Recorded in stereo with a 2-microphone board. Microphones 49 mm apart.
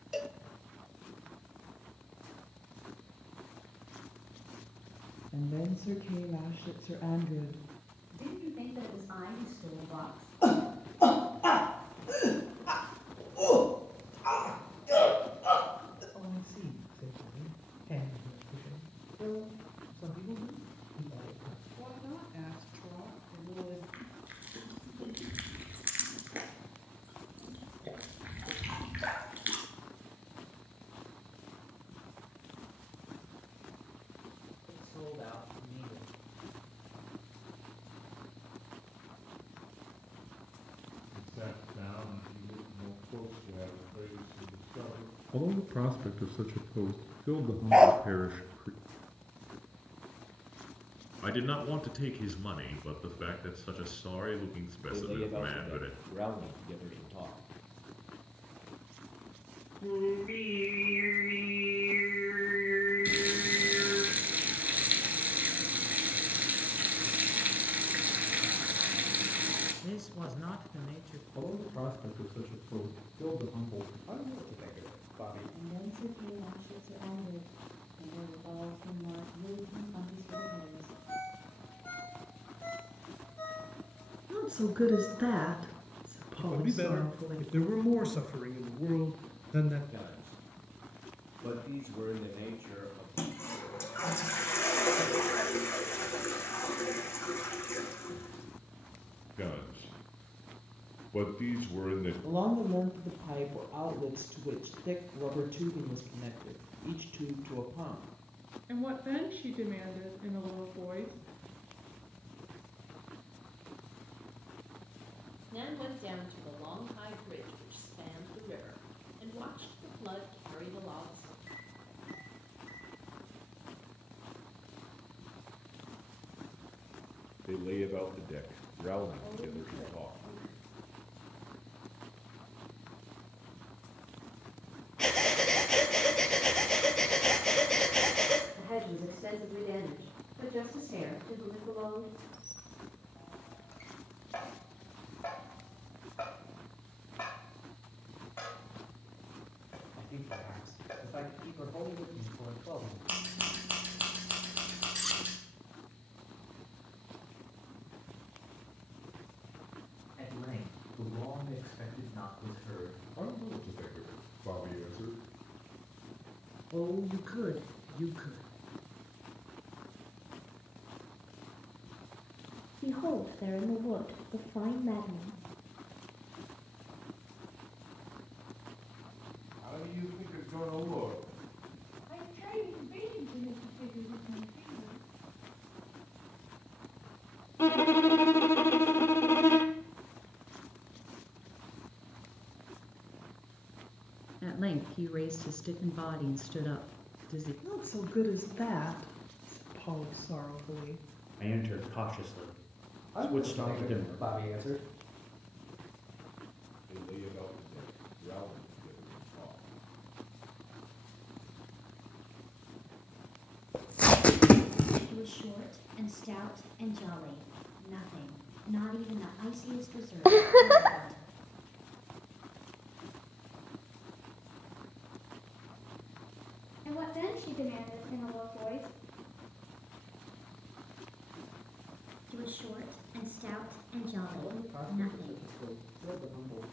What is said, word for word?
And then Sir Kay lashed at Sir Andred. Didn't you think that it was I who stole the box? Oh, I see, said Kay, handing her the cushion. Well, some people do. Why not? Asked Trot. It would. It sold out immediately. He sat down and he looked more closely at her face and discovered. Although the prospect of such a post filled the humble parish. I did not want to take his money, but the fact that such a sorry-looking specimen of manhood had growling to get her to talk. This was not the nature. Although the prospect of such a post filled the humble. I don't know what to think of it, Bobby. And then Sir Kay lashed at Sir Andred, and therewithal came Mark waving on his little hairs. Not so good as that, said Polly sorrowfully. If there were more suffering in the world than that guy's. But these were in the nature of... guns. But these were in the... Along the length of the pipe were outlets to which thick rubber tubing was connected, each tube to a pump. And what then? She demanded in a low voice. Nan went down to the long high bridge which spanned the river and watched the flood carry the logs. They lay about the deck, growling together to talk. The hedge was extensively damaged, but Justice Hare, to whom it belonged, I think perhaps, if I could keep her wholly with me for a twelvemonth. At length, the long-expected knock was heard. I don't know what to think of it, Bobby answered. Oh, you could, you could. Behold there in the wood the fine madman. How do you think it's gonna look? I tried with the baking to make the figure with my finger. At length he raised his stiffened body and stood up, dizzy. Not so good as that, said Polly sorrowfully. I entered cautiously. Switched on the dimmer, Bobby answered. They lay about the deck, growling together in talk. He was short and stout and jolly. Nothing, not even the iciest reserve. And what then? She demanded in a low voice. He was short and stout and jolly. Nothing.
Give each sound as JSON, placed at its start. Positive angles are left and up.
{"t": 0.1, "sound": "a cowbell", "side_deg": -10, "distance_m": 0.8}
{"t": 5.3, "sound": "a woman speaking", "side_deg": 55, "distance_m": 2.5}
{"t": 8.1, "sound": "a woman speaking", "side_deg": -55, "distance_m": 7.5}
{"t": 10.4, "sound": "a shout", "side_deg": 50, "distance_m": 2.5}
{"t": 16.1, "sound": "a man speaking", "side_deg": 40, "distance_m": 3.5}
{"t": 21.8, "sound": "a woman speaking", "side_deg": -25, "distance_m": 2.5}
{"t": 23.9, "sound": "crushing", "side_deg": -40, "distance_m": 2.0}
{"t": 28.6, "sound": "dripping", "side_deg": -20, "distance_m": 3.5}
{"t": 34.7, "sound": "a man speaking", "side_deg": 35, "distance_m": 4.5}
{"t": 41.1, "sound": "a man speaking", "side_deg": -55, "distance_m": 2.5}
{"t": 45.3, "sound": "a man speaking", "side_deg": -25, "distance_m": 1.3}
{"t": 47.7, "sound": "a dog barking", "side_deg": -20, "distance_m": 0.8}
{"t": 51.2, "sound": "a man speaking", "side_deg": 15, "distance_m": 1.4}
{"t": 54.9, "sound": "a man speaking", "side_deg": -10, "distance_m": 2.0}
{"t": 59.8, "sound": "singing", "side_deg": 50, "distance_m": 3.0}
{"t": 63.0, "sound": "a running tap", "side_deg": -35, "distance_m": 1.2}
{"t": 69.8, "sound": "a man speaking", "side_deg": -5, "distance_m": 1.1}
{"t": 71.3, "sound": "a man speaking", "side_deg": 25, "distance_m": 4.0}
{"t": 74.1, "sound": "a man speaking", "side_deg": -60, "distance_m": 2.5}
{"t": 75.5, "sound": "a woman speaking", "side_deg": -60, "distance_m": 3.0}
{"t": 80.3, "sound": "a ringtone", "side_deg": 45, "distance_m": 3.0}
{"t": 84.3, "sound": "a woman speaking", "side_deg": -25, "distance_m": 1.2}
{"t": 86.4, "sound": "a man speaking", "side_deg": 5, "distance_m": 1.5}
{"t": 89.9, "sound": "a man speaking", "side_deg": -65, "distance_m": 3.5}
{"t": 93.2, "sound": "a toilet flushing", "side_deg": 65, "distance_m": 1.2}
{"t": 99.4, "sound": "a man speaking", "side_deg": 40, "distance_m": 1.8}
{"t": 102.2, "sound": "a woman speaking", "side_deg": -50, "distance_m": 2.0}
{"t": 108.7, "sound": "a woman speaking", "side_deg": -40, "distance_m": 1.3}
{"t": 115.5, "sound": "a woman speaking", "side_deg": -35, "distance_m": 3.5}
{"t": 121.5, "sound": "a microwave", "side_deg": -70, "distance_m": 4.5}
{"t": 127.5, "sound": "a man speaking", "side_deg": 0, "distance_m": 1.6}
{"t": 129.2, "sound": "a woman speaking", "side_deg": 25, "distance_m": 5.0}
{"t": 135.0, "sound": "breathing", "side_deg": 15, "distance_m": 1.2}
{"t": 138.6, "sound": "a woman speaking", "side_deg": -45, "distance_m": 6.0}
{"t": 142.3, "sound": "a squeak", "side_deg": 65, "distance_m": 1.9}
{"t": 144.3, "sound": "tapping", "side_deg": 50, "distance_m": 4.5}
{"t": 150.0, "sound": "a man speaking", "side_deg": 60, "distance_m": 3.5}
{"t": 153.1, "sound": "scissors", "side_deg": -40, "distance_m": 3.0}
{"t": 154.9, "sound": "cutlery clinking", "side_deg": 5, "distance_m": 0.7}
{"t": 160.2, "sound": "a man speaking", "side_deg": 45, "distance_m": 5.0}
{"t": 163.2, "sound": "a man speaking", "side_deg": 45, "distance_m": 2.5}
{"t": 166.7, "sound": "a woman speaking", "side_deg": -10, "distance_m": 1.6}
{"t": 172.8, "sound": "a woman speaking", "side_deg": 55, "distance_m": 2.0}
{"t": 179.6, "sound": "a man speaking", "side_deg": -65, "distance_m": 7.5}
{"t": 182.1, "sound": "a man speaking", "side_deg": 50, "distance_m": 5.5}
{"t": 187.6, "sound": "a violin", "side_deg": 65, "distance_m": 0.6}
{"t": 194.4, "sound": "a woman speaking", "side_deg": 20, "distance_m": 1.1}
{"t": 197.6, "sound": "a woman speaking", "side_deg": 45, "distance_m": 1.9}
{"t": 201.4, "sound": "a man speaking", "side_deg": -5, "distance_m": 3.0}
{"t": 203.2, "sound": "a man speaking", "side_deg": -40, "distance_m": 4.5}
{"t": 206.9, "sound": "a man speaking", "side_deg": 50, "distance_m": 2.5}
{"t": 213.7, "sound": "tape being pulled", "side_deg": 30, "distance_m": 0.9}
{"t": 215.1, "sound": "a woman speaking", "side_deg": 5, "distance_m": 3.0}
{"t": 220.2, "sound": "a giggle", "side_deg": -45, "distance_m": 0.6}
{"t": 226.8, "sound": "a woman speaking", "side_deg": 55, "distance_m": 2.5}
{"t": 232.3, "sound": "a woman speaking", "side_deg": -35, "distance_m": 2.0}
{"t": 234.4, "sound": "a man speaking", "side_deg": -75, "distance_m": 6.0}